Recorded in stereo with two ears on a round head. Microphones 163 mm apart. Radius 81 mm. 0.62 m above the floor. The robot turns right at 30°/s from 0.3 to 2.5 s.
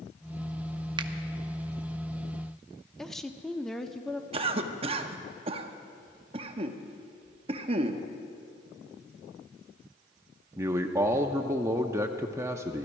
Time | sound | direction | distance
1.0 | a finger snap | 25° right (ahead or behind) | 0.6 m
3.0 | a woman speaking | centre (ahead or behind) | 0.7 m
4.3 | a cough | 30° right (ahead or behind) | 0.7 m
10.6 | a man speaking | 15° right (ahead or behind) | 0.6 m